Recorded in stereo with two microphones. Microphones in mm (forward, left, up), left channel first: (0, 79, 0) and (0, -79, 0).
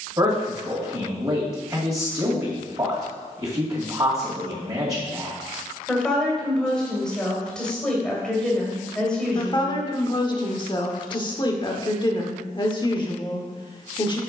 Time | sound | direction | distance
0.2 | a man speaking | 25° right (ahead or behind) | 2 m
5.9 | a woman speaking | 5° left (ahead or behind) | 2 m
9.3 | a woman speaking | 30° left (ahead or behind) | 1.2 m